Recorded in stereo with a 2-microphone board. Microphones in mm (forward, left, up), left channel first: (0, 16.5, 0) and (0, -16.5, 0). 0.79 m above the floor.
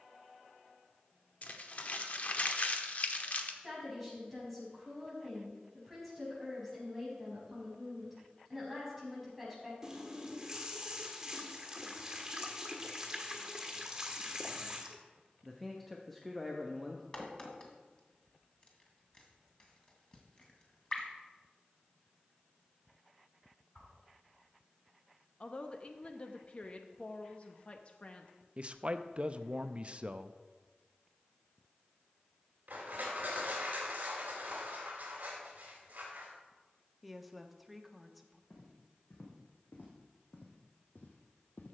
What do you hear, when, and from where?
1.4 s crumpling: 50° left (ahead or behind), 1.0 m
3.6 s a woman speaking: 5° right (ahead or behind), 5 m
9.8 s a running tap: 15° right (ahead or behind), 1.4 m
15.4 s a man speaking: 5° left (ahead or behind), 0.8 m
17.1 s a crack: 30° left (ahead or behind), 2 m
23.8 s a whoosh: 40° left (ahead or behind), 2.5 m
25.4 s a woman speaking: 35° left (ahead or behind), 0.8 m
28.6 s a man speaking: 35° right (ahead or behind), 0.5 m
32.7 s crushing: 60° right (ahead or behind), 3 m
37.0 s a woman speaking: centre (ahead or behind), 1.0 m
38.5 s footsteps: 60° left (ahead or behind), 4 m